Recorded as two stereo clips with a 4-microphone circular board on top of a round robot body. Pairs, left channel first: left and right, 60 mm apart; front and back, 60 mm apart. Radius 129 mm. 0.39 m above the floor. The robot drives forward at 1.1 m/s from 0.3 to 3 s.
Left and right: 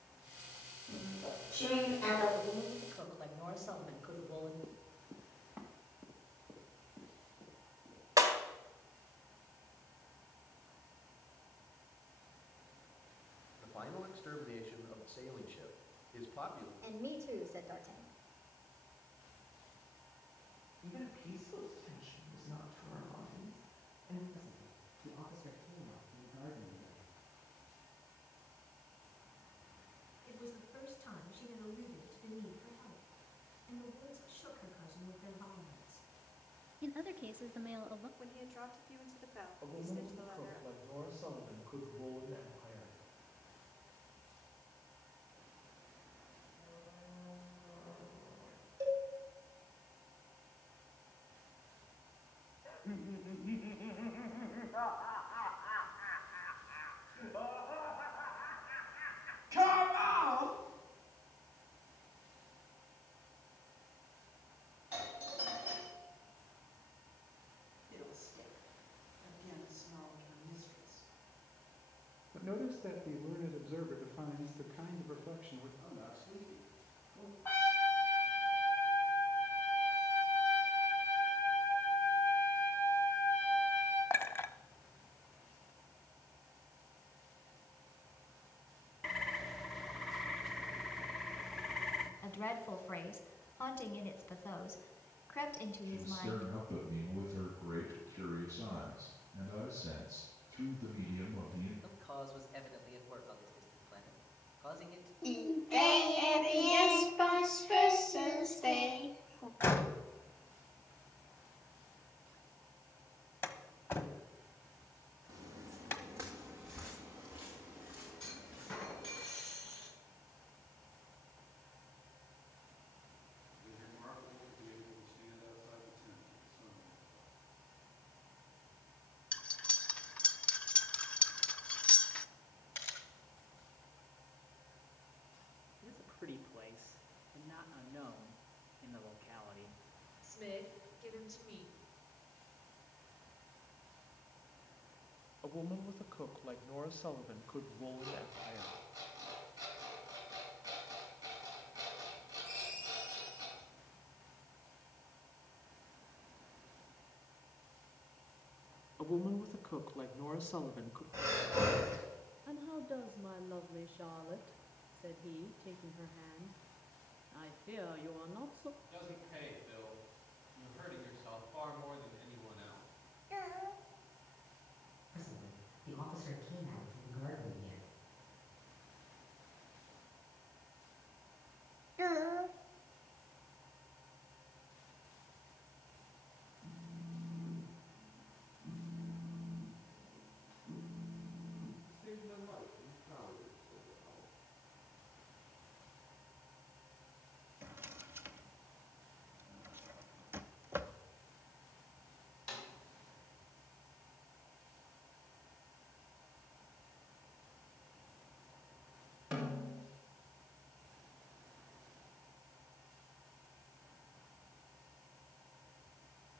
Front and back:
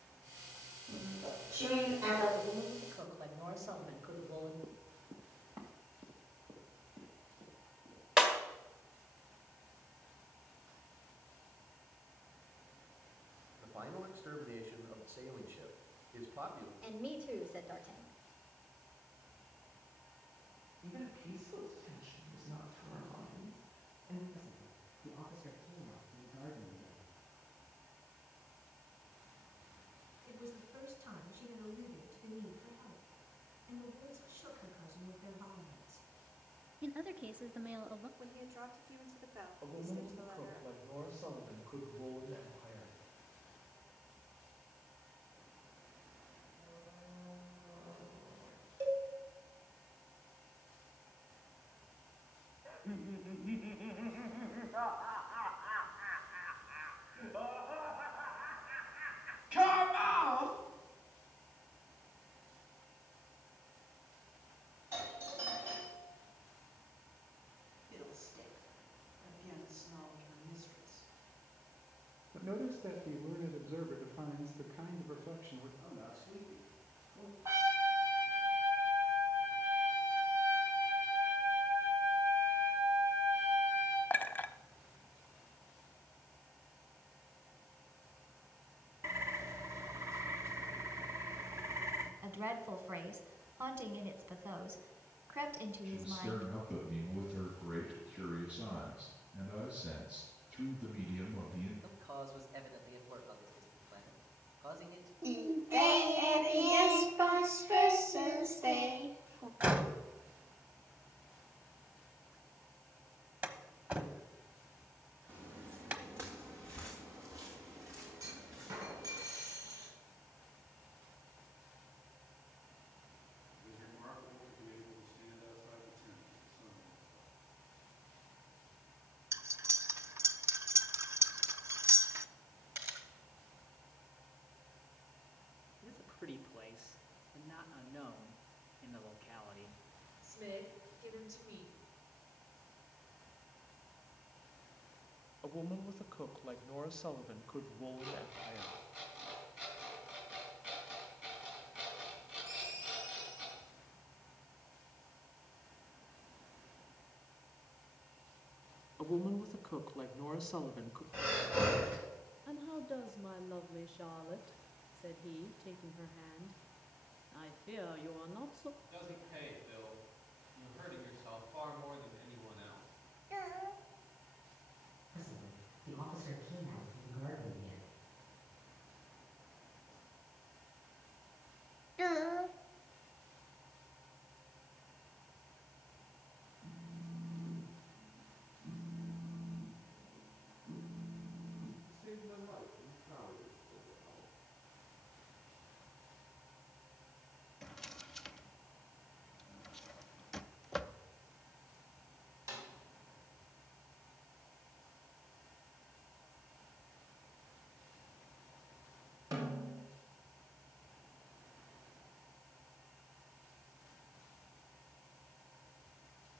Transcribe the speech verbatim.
음, 취미, 아, 그, Halloween thì thường bánh ngói sầu bánh cừu bồi. The final extermination of the sailing ship is popular. And me too, said D'Artagnan. Even a peaceful detention was not for our minds. And presently, the officer came up from the garden room. It was the first time she had alluded to the need for help, and the words shook her cousin with their violence. In other cases, the male alone. When he had dropped a few into the bell, a woman with the cook like Nora Sullivan could rule an empire. Come on! Fiddlestick. Again snarled her mistress. But notice that the learned observer defines the kind of reflection with I'm not sleepy. Oh. A dreadful phrase, haunting in its pathos, crept into his mind. She's staring up at me with her great, curious eyes, and I sense, through the medium of the... Some cause was evidently at work on this distant planet, causing it... Invariance past present state. Remarkable to be able to stand outside the tent with the sun on its side. It is a pretty place, and not unknown in the locality. Smith, give him to me. A woman with a cook like Nora Sullivan could rule an empire. A woman with a cook like Nora Sullivan could... And how does my lovely Charlotte? Said he, taking her hand. I fear you are not so... Doesn't pay, Phil. You're hurting yourself far more than anyone else. Presently, the officer came out from the garden again. Saved my life. I'm proud of it, said the owl.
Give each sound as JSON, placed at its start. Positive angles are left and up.
{"t": 0.9, "sound": "chewing", "azimuth_deg": 150, "distance_m": 4.5}
{"t": 2.4, "sound": "a woman speaking", "azimuth_deg": -165, "distance_m": 2.0}
{"t": 4.6, "sound": "running footsteps", "azimuth_deg": -150, "distance_m": 0.6}
{"t": 8.2, "sound": "breaking glass", "azimuth_deg": -100, "distance_m": 1.5}
{"t": 13.6, "sound": "a man speaking", "azimuth_deg": 150, "distance_m": 1.7}
{"t": 16.8, "sound": "a woman speaking", "azimuth_deg": -115, "distance_m": 1.9}
{"t": 20.8, "sound": "a woman speaking", "azimuth_deg": 175, "distance_m": 2.5}
{"t": 24.3, "sound": "a man speaking", "azimuth_deg": -110, "distance_m": 4.5}
{"t": 30.3, "sound": "a woman speaking", "azimuth_deg": 150, "distance_m": 3.5}
{"t": 36.8, "sound": "a woman speaking", "azimuth_deg": -135, "distance_m": 0.9}
{"t": 38.2, "sound": "a woman speaking", "azimuth_deg": -175, "distance_m": 1.9}
{"t": 39.6, "sound": "a woman speaking", "azimuth_deg": -145, "distance_m": 2.0}
{"t": 46.6, "sound": "a squeak", "azimuth_deg": 165, "distance_m": 2.5}
{"t": 48.8, "sound": "a cowbell", "azimuth_deg": -135, "distance_m": 2.5}
{"t": 52.6, "sound": "laughter", "azimuth_deg": 130, "distance_m": 1.3}
{"t": 59.5, "sound": "a shout", "azimuth_deg": -115, "distance_m": 3.5}
{"t": 64.9, "sound": "a doorbell", "azimuth_deg": -150, "distance_m": 3.5}
{"t": 67.9, "sound": "a woman speaking", "azimuth_deg": -140, "distance_m": 5.5}
{"t": 72.3, "sound": "a man speaking", "azimuth_deg": -155, "distance_m": 1.6}
{"t": 75.8, "sound": "a man speaking", "azimuth_deg": -155, "distance_m": 4.5}
{"t": 77.5, "sound": "a trumpet", "azimuth_deg": 150, "distance_m": 5.0}
{"t": 84.1, "sound": "a clink", "azimuth_deg": 50, "distance_m": 0.7}
{"t": 89.0, "sound": "a bird", "azimuth_deg": 180, "distance_m": 1.2}
{"t": 92.2, "sound": "a woman speaking", "azimuth_deg": 145, "distance_m": 1.9}
{"t": 95.8, "sound": "a man speaking", "azimuth_deg": -110, "distance_m": 4.5}
{"t": 101.8, "sound": "a man speaking", "azimuth_deg": -170, "distance_m": 2.0}
{"t": 105.2, "sound": "singing", "azimuth_deg": 165, "distance_m": 1.1}
{"t": 109.6, "sound": "a door slam", "azimuth_deg": 130, "distance_m": 1.2}
{"t": 115.3, "sound": "footsteps", "azimuth_deg": -120, "distance_m": 1.2}
{"t": 118.2, "sound": "a clunk", "azimuth_deg": 165, "distance_m": 2.5}
{"t": 123.6, "sound": "a man speaking", "azimuth_deg": -155, "distance_m": 7.0}
{"t": 129.3, "sound": "cutlery clinking", "azimuth_deg": 155, "distance_m": 0.5}
{"t": 132.8, "sound": "a camera shutter", "azimuth_deg": 145, "distance_m": 1.6}
{"t": 135.8, "sound": "a man speaking", "azimuth_deg": -110, "distance_m": 1.5}
{"t": 140.2, "sound": "a woman speaking", "azimuth_deg": 175, "distance_m": 3.0}
{"t": 145.4, "sound": "a woman speaking", "azimuth_deg": 60, "distance_m": 0.9}
{"t": 148.0, "sound": "an alarm clock", "azimuth_deg": -110, "distance_m": 3.5}
{"t": 152.5, "sound": "a ringtone", "azimuth_deg": 150, "distance_m": 6.0}
{"t": 159.0, "sound": "a woman speaking", "azimuth_deg": 85, "distance_m": 1.3}
{"t": 161.1, "sound": "breathing", "azimuth_deg": -130, "distance_m": 3.5}
{"t": 162.5, "sound": "a woman speaking", "azimuth_deg": -110, "distance_m": 1.0}
{"t": 168.8, "sound": "a man speaking", "azimuth_deg": -160, "distance_m": 4.0}
{"t": 173.3, "sound": "a child speaking", "azimuth_deg": -140, "distance_m": 1.8}
{"t": 175.1, "sound": "a man speaking", "azimuth_deg": 175, "distance_m": 4.5}
{"t": 182.0, "sound": "a child speaking", "azimuth_deg": -85, "distance_m": 0.7}
{"t": 186.6, "sound": "a phone buzzing", "azimuth_deg": -160, "distance_m": 2.5}
{"t": 191.9, "sound": "a man speaking", "azimuth_deg": 155, "distance_m": 7.0}
{"t": 197.6, "sound": "a drawer", "azimuth_deg": -80, "distance_m": 0.7}
{"t": 202.5, "sound": "a snare drum", "azimuth_deg": 170, "distance_m": 3.5}
{"t": 209.3, "sound": "a snare drum", "azimuth_deg": -165, "distance_m": 2.5}